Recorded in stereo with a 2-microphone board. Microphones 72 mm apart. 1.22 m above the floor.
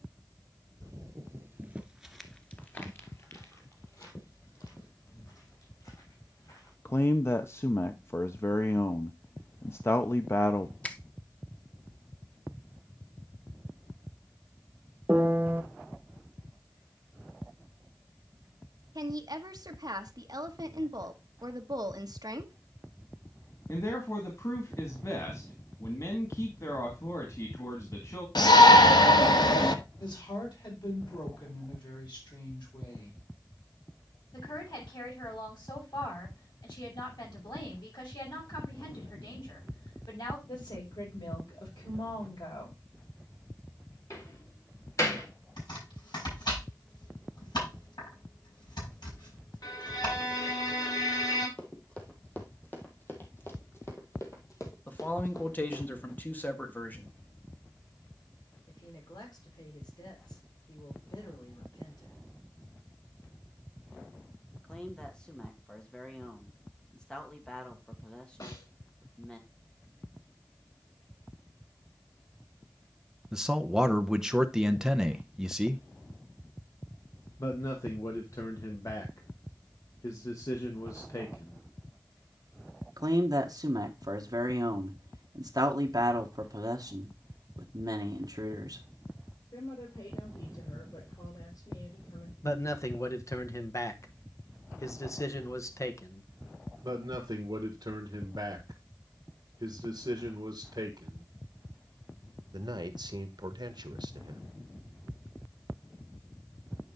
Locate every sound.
0.8 s footsteps: 45° right (ahead or behind), 1.8 m; by 6.8 s 65° left (ahead or behind), 5 m
6.8 s a man speaking: 35° left (ahead or behind), 0.5 m
10.8 s a finger snap: 20° left (ahead or behind), 0.7 m
15.1 s a piano: 25° right (ahead or behind), 0.6 m
18.9 s a woman speaking: 65° right (ahead or behind), 1.1 m
23.7 s a man speaking: 45° left (ahead or behind), 2.0 m
28.4 s a shout: 75° left (ahead or behind), 1.2 m
30.0 s a woman speaking: 85° left, 4.5 m
34.3 s a woman speaking: 85° left, 7 m
40.5 s a woman speaking: 85° left, 6.5 m
44.1 s a door slam: 45° left (ahead or behind), 2.5 m
45.6 s chopping: 80° left, 7 m
49.6 s a violin: 60° left (ahead or behind), 1.7 m
51.6 s running footsteps: 15° left (ahead or behind), 2.5 m; by 55.9 s 55° left (ahead or behind), 2 m
54.9 s a man speaking: 25° left (ahead or behind), 1.6 m
58.7 s a woman speaking: 80° left, 4.5 m
64.6 s a man speaking: 10° left (ahead or behind), 2.0 m
68.4 s a snare drum: 60° left (ahead or behind), 3 m
73.3 s a man speaking: 5° right (ahead or behind), 0.7 m
77.4 s a man speaking: 50° left (ahead or behind), 1.1 m
83.0 s a man speaking: 60° right (ahead or behind), 1.1 m
89.5 s a woman speaking: 55° left (ahead or behind), 4.5 m
92.4 s a man speaking: 45° left (ahead or behind), 1.2 m
96.8 s a man speaking: 70° right (ahead or behind), 1.5 m
102.5 s a man speaking: 85° right, 1.1 m